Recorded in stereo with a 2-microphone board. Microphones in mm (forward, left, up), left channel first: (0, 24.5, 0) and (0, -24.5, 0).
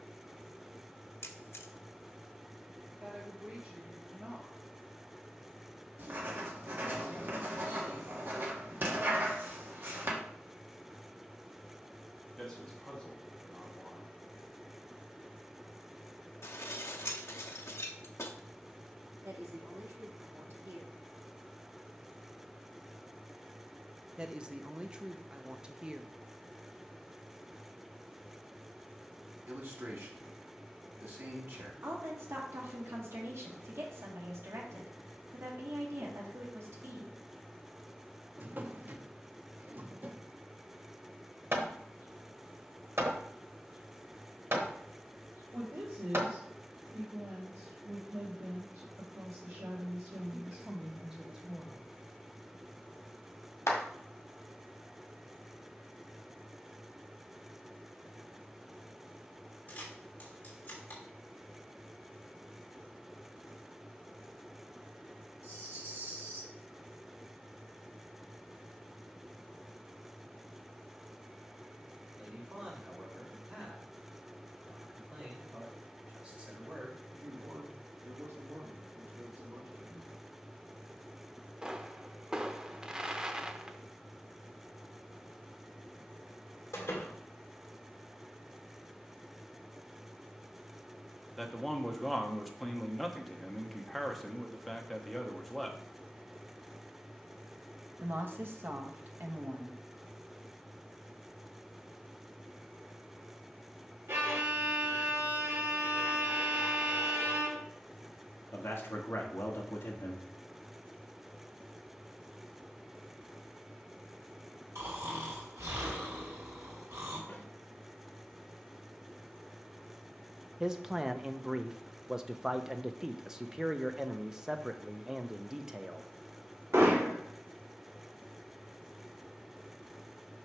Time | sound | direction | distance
1.2 | a camera shutter | 65° left (ahead or behind) | 0.7 m
3.0 | a woman speaking | 25° right (ahead or behind) | 1.2 m
6.0 | writing | 45° right (ahead or behind) | 1.4 m
12.4 | a man speaking | 15° left (ahead or behind) | 1.3 m
16.4 | dishes clattering | 85° left | 0.8 m
19.2 | a woman speaking | 65° right (ahead or behind) | 1.6 m
24.2 | a woman speaking | 20° right (ahead or behind) | 0.5 m
29.5 | a man speaking | 55° right (ahead or behind) | 1.6 m
31.8 | a woman speaking | 70° right (ahead or behind) | 1.5 m
38.4 | a drawer | 40° right (ahead or behind) | 0.6 m
41.5 | hammering | 60° right (ahead or behind) | 1.0 m
45.5 | a woman speaking | 85° right | 2.5 m
50.3 | a woman speaking | 10° right (ahead or behind) | 1.4 m
53.7 | a clap | 85° left | 1.8 m
59.7 | a camera shutter | 40° left (ahead or behind) | 3 m
65.4 | a rattle | 70° right (ahead or behind) | 2 m
72.2 | a man speaking | 20° right (ahead or behind) | 1.9 m
77.1 | a man speaking | 80° right | 1.7 m
81.6 | a pop | 15° right (ahead or behind) | 0.5 m
86.7 | a door slam | 75° left (ahead or behind) | 2 m
91.4 | a man speaking | centre (ahead or behind) | 0.9 m
98.0 | a woman speaking | 50° right (ahead or behind) | 0.9 m
104.1 | a violin | 75° right (ahead or behind) | 2.5 m
108.5 | a man speaking | 60° left (ahead or behind) | 1.5 m
114.8 | snoring | 85° right | 3 m
117.3 | a snare drum | 45° left (ahead or behind) | 2.5 m
120.6 | a man speaking | 10° right (ahead or behind) | 0.6 m
126.7 | hammering | 75° right (ahead or behind) | 2.5 m